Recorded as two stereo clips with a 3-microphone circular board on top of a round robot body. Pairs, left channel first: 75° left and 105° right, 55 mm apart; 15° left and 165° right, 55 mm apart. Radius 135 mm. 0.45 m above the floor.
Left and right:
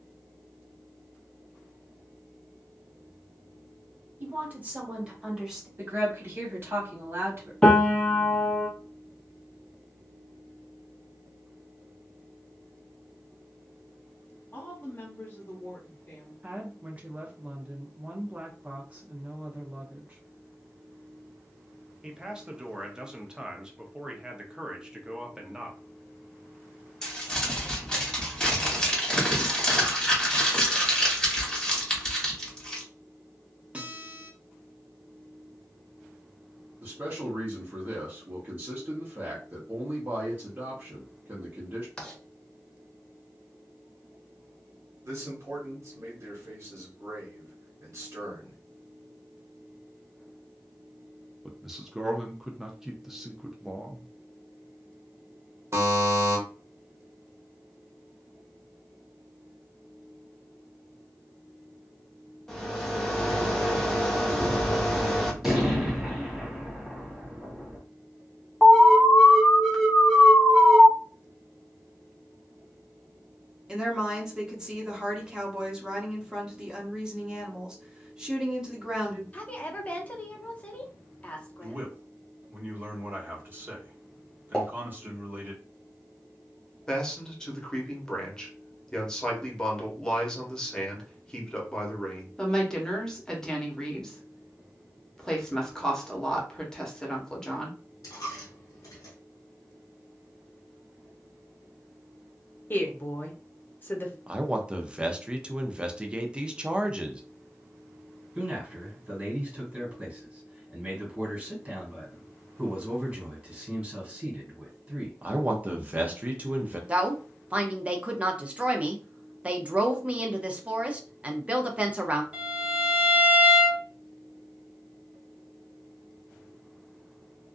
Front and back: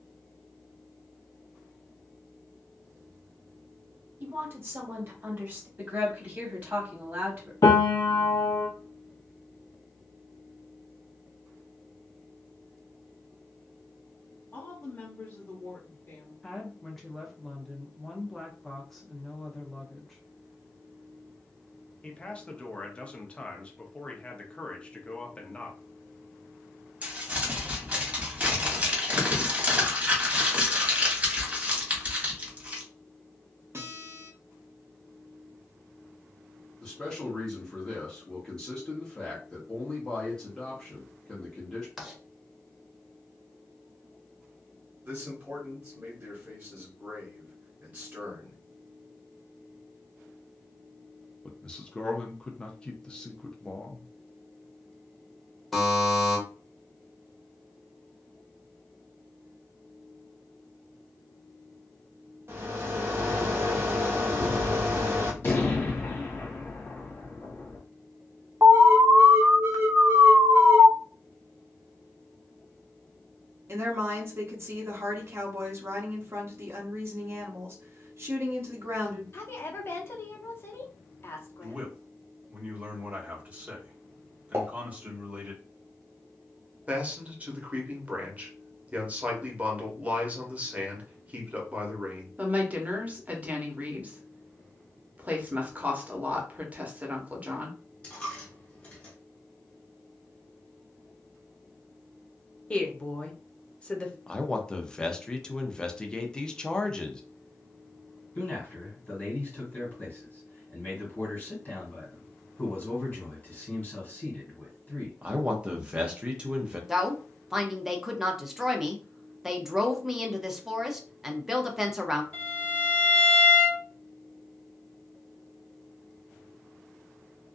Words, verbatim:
He wanted someone to understand. The grub could hear her talking aloud to her. All the members of the Wharton family had, when she left London, one black box and no other luggage. He passed the door a dozen times before he had the courage to go up and knock. The special reason for this will consist in the fact that only by its adoption can the condition... This importance made their faces grave and stern. But Missus Garland could not keep the secret long. In their minds, they could see the hardy cowboys riding in front of the unreasoning animals, shooting into the ground. Have you ever been to the Emerald City? Asked Gwen. You will, when you learn what I have to say. And Coniston related. Fastened to the creeping branch, the unsightly bundle lies on the sand, heaped up by the rain. But my dinners at Danny Reeves' place must cost a lot, protested Uncle John. Here, boy. Said the... I want the vestry to investigate these charges. Soon after, the ladies took their places and made the porter sit down by them, who was overjoyed to see himself seated with three. I want the vestry to invest... So, finding they could not destroy me, they drove me into this forest and built a fence around...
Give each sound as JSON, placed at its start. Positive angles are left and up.
{"t": 4.2, "sound": "a woman speaking", "azimuth_deg": -140, "distance_m": 1.5}
{"t": 5.8, "sound": "a woman speaking", "azimuth_deg": -115, "distance_m": 1.7}
{"t": 7.6, "sound": "a piano", "azimuth_deg": -5, "distance_m": 0.5}
{"t": 14.5, "sound": "a woman speaking", "azimuth_deg": 40, "distance_m": 1.1}
{"t": 16.4, "sound": "a woman speaking", "azimuth_deg": -70, "distance_m": 0.8}
{"t": 22.0, "sound": "a man speaking", "azimuth_deg": -40, "distance_m": 0.9}
{"t": 27.0, "sound": "crumpling", "azimuth_deg": 145, "distance_m": 1.6}
{"t": 33.7, "sound": "a guitar", "azimuth_deg": -165, "distance_m": 1.0}
{"t": 36.8, "sound": "a man speaking", "azimuth_deg": -55, "distance_m": 1.1}
{"t": 42.0, "sound": "writing", "azimuth_deg": 120, "distance_m": 1.4}
{"t": 45.0, "sound": "a man speaking", "azimuth_deg": -110, "distance_m": 1.3}
{"t": 51.5, "sound": "a man speaking", "azimuth_deg": -35, "distance_m": 0.7}
{"t": 55.7, "sound": "a buzzer", "azimuth_deg": -75, "distance_m": 1.2}
{"t": 62.5, "sound": "a rattle", "azimuth_deg": 155, "distance_m": 0.9}
{"t": 64.3, "sound": "a gunshot", "azimuth_deg": -25, "distance_m": 1.4}
{"t": 68.6, "sound": "an alarm", "azimuth_deg": 155, "distance_m": 0.9}
{"t": 73.7, "sound": "a woman speaking", "azimuth_deg": 180, "distance_m": 0.9}
{"t": 79.3, "sound": "a woman speaking", "azimuth_deg": 20, "distance_m": 1.0}
{"t": 81.6, "sound": "a man speaking", "azimuth_deg": -120, "distance_m": 1.5}
{"t": 84.5, "sound": "a pop", "azimuth_deg": 150, "distance_m": 0.9}
{"t": 86.9, "sound": "a man speaking", "azimuth_deg": 145, "distance_m": 1.2}
{"t": 92.4, "sound": "a woman speaking", "azimuth_deg": 150, "distance_m": 1.2}
{"t": 98.0, "sound": "a dropped coin", "azimuth_deg": 80, "distance_m": 0.6}
{"t": 102.7, "sound": "a woman speaking", "azimuth_deg": 70, "distance_m": 1.0}
{"t": 104.3, "sound": "a man speaking", "azimuth_deg": -50, "distance_m": 0.8}
{"t": 108.3, "sound": "a man speaking", "azimuth_deg": -45, "distance_m": 1.7}
{"t": 115.2, "sound": "a man speaking", "azimuth_deg": -120, "distance_m": 0.8}
{"t": 116.9, "sound": "a woman speaking", "azimuth_deg": -95, "distance_m": 0.8}
{"t": 122.3, "sound": "a violin", "azimuth_deg": -45, "distance_m": 1.9}